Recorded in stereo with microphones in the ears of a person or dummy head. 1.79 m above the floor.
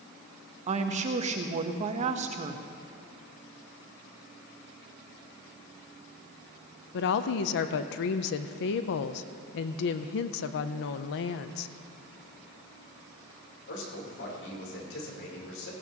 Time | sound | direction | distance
0.7 | a woman speaking | 40° right (ahead or behind) | 1.1 m
6.9 | a woman speaking | 70° left (ahead or behind) | 0.6 m
13.7 | a man speaking | 70° left (ahead or behind) | 5 m